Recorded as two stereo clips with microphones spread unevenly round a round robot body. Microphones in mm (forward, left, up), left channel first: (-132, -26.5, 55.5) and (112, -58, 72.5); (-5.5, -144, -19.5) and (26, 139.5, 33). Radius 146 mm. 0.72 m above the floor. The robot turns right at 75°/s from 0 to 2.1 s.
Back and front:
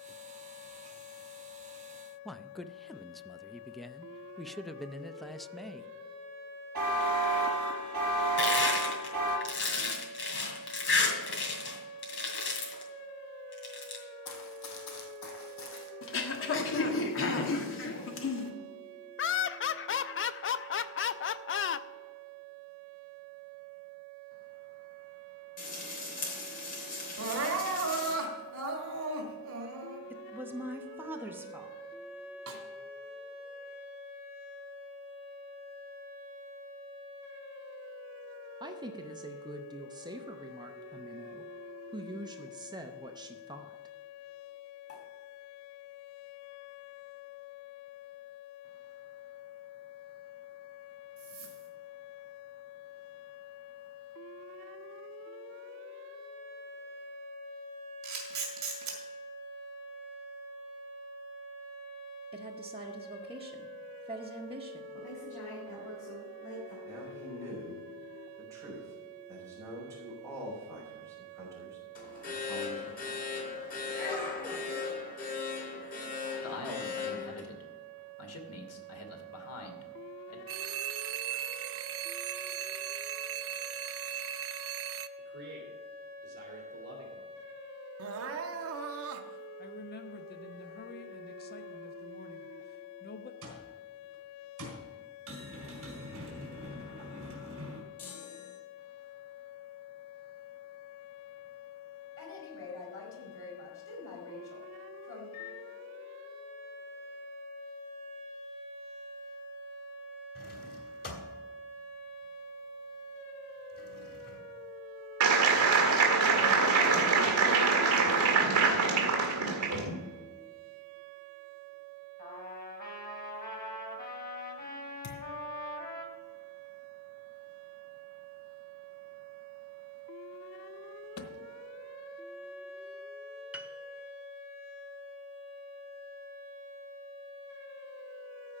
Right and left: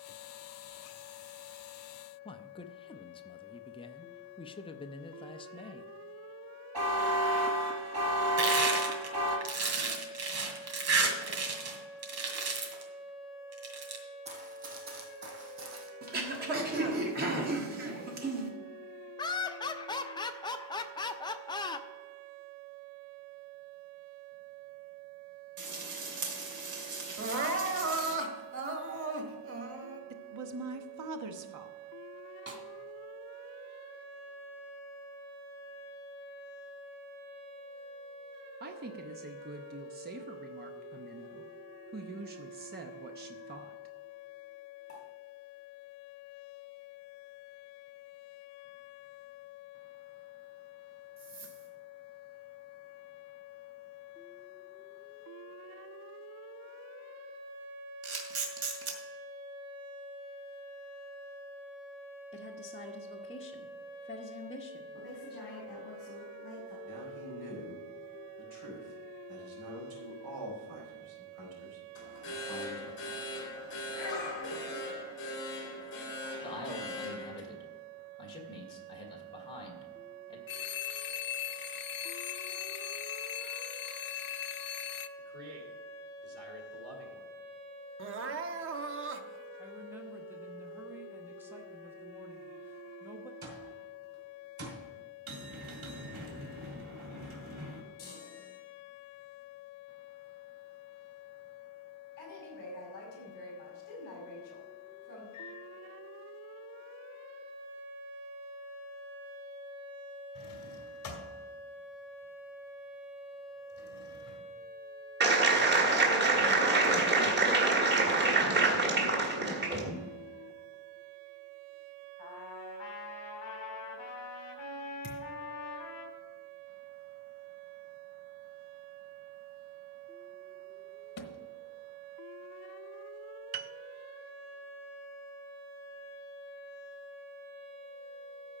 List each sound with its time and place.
2.2 s a man speaking: 105° right, 0.6 m
6.7 s a buzzer: 50° left, 3 m
8.4 s crushing: 125° left, 2 m
14.2 s running footsteps: 145° left, 2 m; by 15.9 s 125° left, 2.5 m
16.0 s throat clearing: 145° left, 1.5 m
19.2 s laughter: 165° right, 0.8 m
25.6 s frying: 115° left, 3 m
27.2 s crying: 35° left, 1.6 m
30.1 s a woman speaking: 75° left, 1.0 m
32.5 s a snare drum: 35° left, 1.7 m
38.6 s a woman speaking: 55° left, 0.7 m
44.9 s a pop: 160° right, 4 m
51.2 s a whoosh: 20° left, 2.5 m
58.0 s a camera shutter: 45° left, 2.5 m
62.3 s a woman speaking: 65° right, 1.0 m
64.9 s a woman speaking: 155° right, 4.5 m
66.8 s a man speaking: 70° left, 5 m
72.0 s an alarm: 140° right, 3 m
76.4 s a man speaking: 170° right, 2.5 m
80.5 s a phone ringing: 45° right, 0.5 m
85.2 s a man speaking: 40° left, 3 m
88.0 s crying: 30° left, 0.7 m
89.6 s a woman speaking: 175° left, 1.0 m
93.4 s an alarm clock: 35° left, 4 m
95.3 s a bell: 35° left, 3 m
98.0 s a chime: 155° right, 4 m
102.2 s a woman speaking: 155° right, 5.5 m
105.3 s a microwave: 170° right, 2.5 m
110.3 s a drawer: 135° right, 2 m
115.2 s a clap: 25° left, 2.0 m
122.2 s a trumpet: 135° right, 3 m
125.0 s a thud: 170° left, 2.5 m
131.2 s a thud: 155° right, 1.0 m
133.5 s a piano: 80° left, 0.5 m